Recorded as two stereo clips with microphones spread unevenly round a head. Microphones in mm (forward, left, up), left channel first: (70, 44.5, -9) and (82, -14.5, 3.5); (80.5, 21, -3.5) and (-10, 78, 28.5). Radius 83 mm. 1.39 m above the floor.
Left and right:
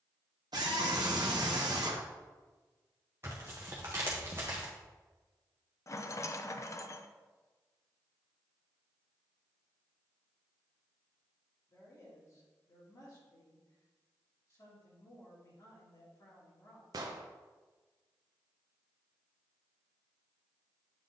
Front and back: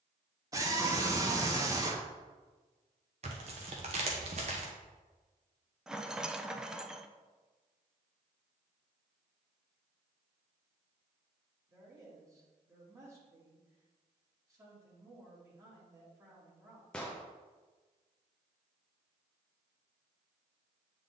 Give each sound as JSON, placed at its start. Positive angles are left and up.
{"t": 0.5, "sound": "a scream", "azimuth_deg": -135, "distance_m": 0.7}
{"t": 3.2, "sound": "tearing paper", "azimuth_deg": -155, "distance_m": 0.8}
{"t": 5.9, "sound": "a rattle", "azimuth_deg": 65, "distance_m": 0.6}
{"t": 11.7, "sound": "a man speaking", "azimuth_deg": 85, "distance_m": 3.0}
{"t": 16.9, "sound": "an explosion", "azimuth_deg": -100, "distance_m": 0.6}